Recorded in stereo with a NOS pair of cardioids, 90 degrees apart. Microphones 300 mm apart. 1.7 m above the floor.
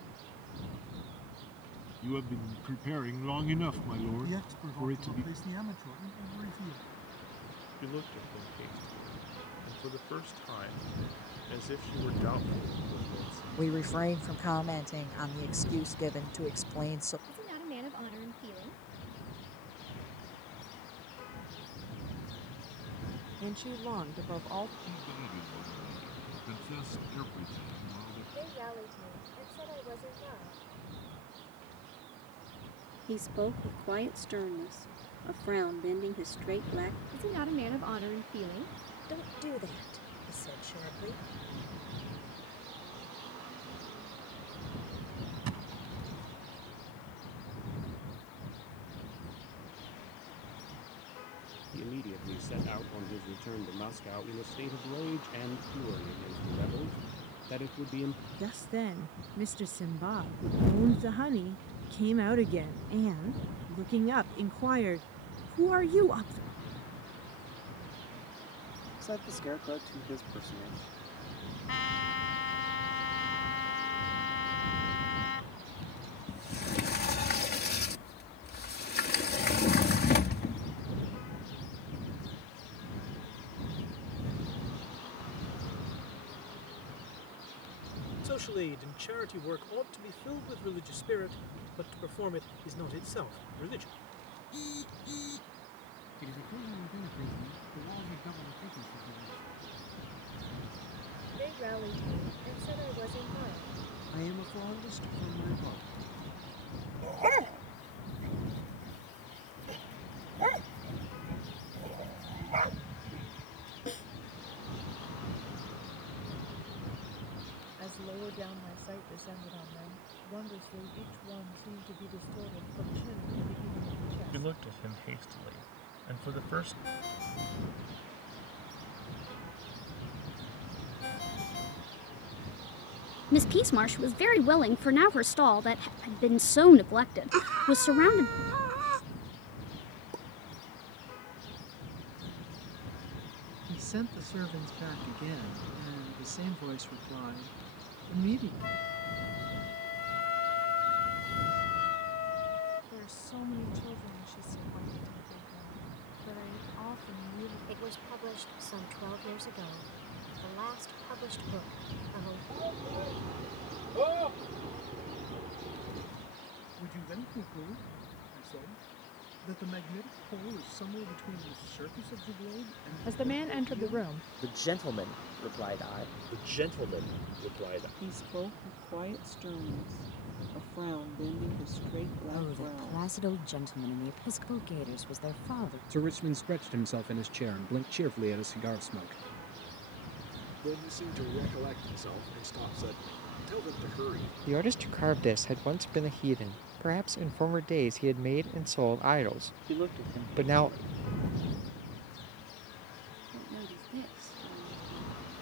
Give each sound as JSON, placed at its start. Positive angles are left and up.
{"t": 2.0, "sound": "a man speaking", "azimuth_deg": -5}
{"t": 4.2, "sound": "a man speaking", "azimuth_deg": -15}
{"t": 7.8, "sound": "a man speaking", "azimuth_deg": 50}
{"t": 13.6, "sound": "a woman speaking", "azimuth_deg": 10}
{"t": 17.3, "sound": "a woman speaking", "azimuth_deg": -25}
{"t": 23.4, "sound": "a woman speaking", "azimuth_deg": -15}
{"t": 24.9, "sound": "a man speaking", "azimuth_deg": 65}
{"t": 28.3, "sound": "a woman speaking", "azimuth_deg": -10}
{"t": 33.1, "sound": "a woman speaking", "azimuth_deg": -35}
{"t": 37.1, "sound": "a woman speaking", "azimuth_deg": -60}
{"t": 39.1, "sound": "a woman speaking", "azimuth_deg": 30}
{"t": 45.4, "sound": "a thud", "azimuth_deg": -65}
{"t": 51.7, "sound": "a man speaking", "azimuth_deg": 25}
{"t": 58.4, "sound": "a woman speaking", "azimuth_deg": -40}
{"t": 69.0, "sound": "a man speaking", "azimuth_deg": 15}
{"t": 71.7, "sound": "a trumpet", "azimuth_deg": 45}
{"t": 76.3, "sound": "a sliding door", "azimuth_deg": 35}
{"t": 88.2, "sound": "a man speaking", "azimuth_deg": 45}
{"t": 94.5, "sound": "a phone buzzing", "azimuth_deg": 35}
{"t": 96.2, "sound": "a man speaking", "azimuth_deg": 35}
{"t": 101.4, "sound": "a woman speaking", "azimuth_deg": -35}
{"t": 104.1, "sound": "a woman speaking", "azimuth_deg": 40}
{"t": 107.0, "sound": "a dog barking", "azimuth_deg": -25}
{"t": 113.9, "sound": "a snare drum", "azimuth_deg": 25}
{"t": 117.8, "sound": "a woman speaking", "azimuth_deg": -5}
{"t": 124.3, "sound": "a man speaking", "azimuth_deg": -45}
{"t": 126.8, "sound": "a ringtone", "azimuth_deg": 40}
{"t": 133.3, "sound": "a woman speaking", "azimuth_deg": 40}
{"t": 137.3, "sound": "a scream", "azimuth_deg": -60}
{"t": 140.1, "sound": "a pop", "azimuth_deg": -30}
{"t": 143.7, "sound": "a woman speaking", "azimuth_deg": -55}
{"t": 148.6, "sound": "a flute", "azimuth_deg": 45}
{"t": 152.9, "sound": "a woman speaking", "azimuth_deg": 65}
{"t": 157.7, "sound": "a woman speaking", "azimuth_deg": -70}
{"t": 162.5, "sound": "a shout", "azimuth_deg": -25}
{"t": 166.8, "sound": "a man speaking", "azimuth_deg": 35}
{"t": 173.1, "sound": "a woman speaking", "azimuth_deg": 5}
{"t": 174.4, "sound": "a man speaking", "azimuth_deg": 10}
{"t": 176.3, "sound": "a man speaking", "azimuth_deg": -30}
{"t": 178.0, "sound": "a woman speaking", "azimuth_deg": -20}
{"t": 182.3, "sound": "a woman speaking", "azimuth_deg": 65}
{"t": 185.9, "sound": "a man speaking", "azimuth_deg": -35}
{"t": 190.6, "sound": "a man speaking", "azimuth_deg": -40}
{"t": 194.5, "sound": "a man speaking", "azimuth_deg": -25}
{"t": 199.7, "sound": "a man speaking", "azimuth_deg": -70}
{"t": 203.3, "sound": "a woman speaking", "azimuth_deg": -55}